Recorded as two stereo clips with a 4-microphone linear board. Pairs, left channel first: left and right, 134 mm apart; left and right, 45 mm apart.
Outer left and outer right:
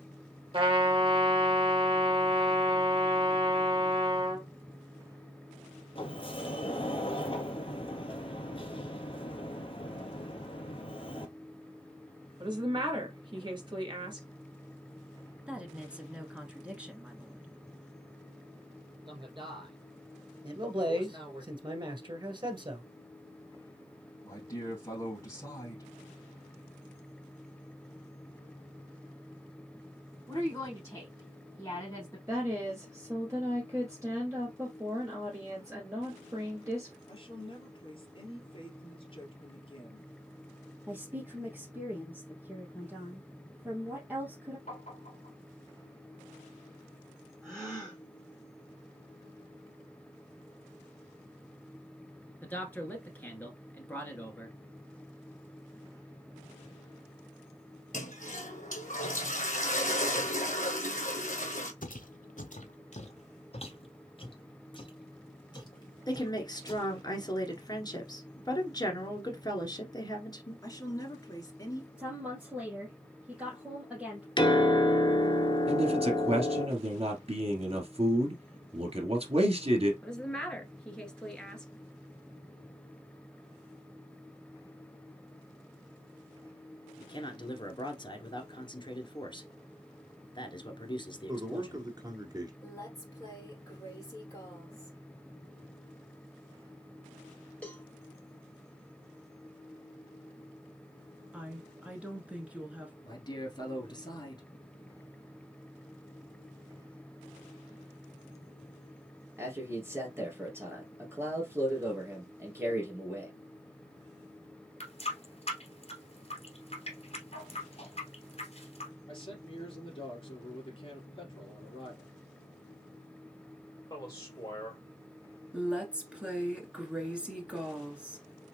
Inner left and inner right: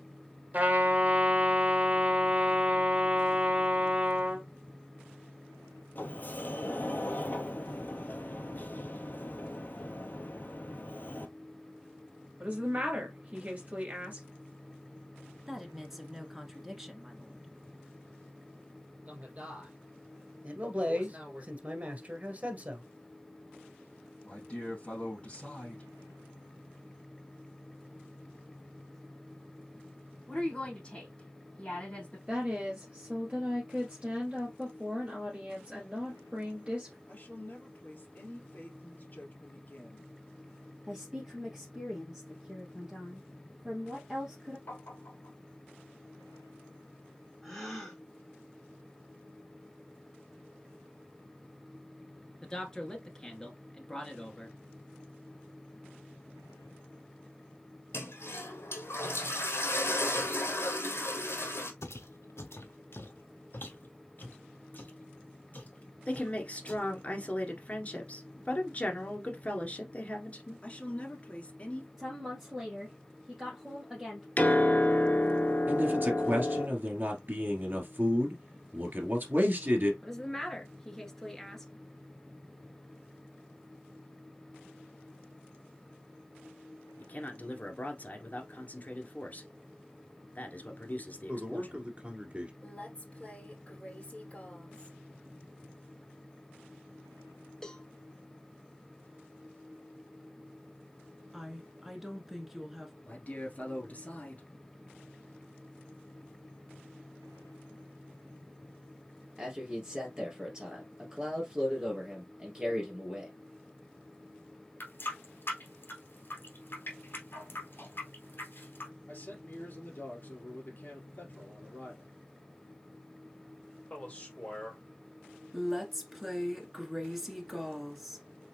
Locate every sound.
0.5 s a trumpet: 45° right (ahead or behind), 1.2 m
6.0 s a sliding door: 45° left (ahead or behind), 0.9 m
12.4 s a woman speaking: 35° right (ahead or behind), 2 m
15.5 s a woman speaking: 10° right (ahead or behind), 1.0 m
19.1 s a man speaking: 35° right (ahead or behind), 3 m
20.4 s a man speaking: 35° right (ahead or behind), 1.4 m
24.2 s a man speaking: 25° left (ahead or behind), 4 m
30.3 s a woman speaking: 20° left (ahead or behind), 4 m
32.3 s a woman speaking: 25° right (ahead or behind), 2 m
37.1 s a woman speaking: 40° left (ahead or behind), 2.5 m
40.9 s a woman speaking: 10° right (ahead or behind), 2.5 m
44.7 s tapping: 50° left (ahead or behind), 2.5 m
47.4 s a gasp: 5° left (ahead or behind), 3 m
52.4 s a man speaking: 10° left (ahead or behind), 1.5 m
57.9 s a toilet flushing: 75° left (ahead or behind), 1.1 m
61.8 s footsteps: 85° left, 0.8 m; by 67.1 s 30° left (ahead or behind), 3 m
66.1 s a woman speaking: 30° left (ahead or behind), 1.4 m
70.6 s a woman speaking: 25° left (ahead or behind), 1.6 m
72.0 s a woman speaking: 5° right (ahead or behind), 2.5 m
74.4 s a piano: 35° left (ahead or behind), 0.9 m
75.7 s a man speaking: 50° right (ahead or behind), 1.6 m
80.0 s a woman speaking: 5° left (ahead or behind), 1.4 m
87.0 s a man speaking: 35° left (ahead or behind), 1.4 m
91.3 s a man speaking: 30° right (ahead or behind), 1.4 m
92.6 s a woman speaking: 25° left (ahead or behind), 4 m
97.6 s a cowbell: 10° left (ahead or behind), 1.2 m
101.3 s a woman speaking: 10° right (ahead or behind), 1.3 m
103.0 s a man speaking: 30° left (ahead or behind), 1.4 m
109.4 s a man speaking: 20° right (ahead or behind), 2.5 m
114.8 s a running tap: 50° left (ahead or behind), 1.5 m
119.1 s a man speaking: 40° left (ahead or behind), 3 m
123.9 s a man speaking: 25° left (ahead or behind), 4 m
125.5 s a woman speaking: 10° right (ahead or behind), 1.5 m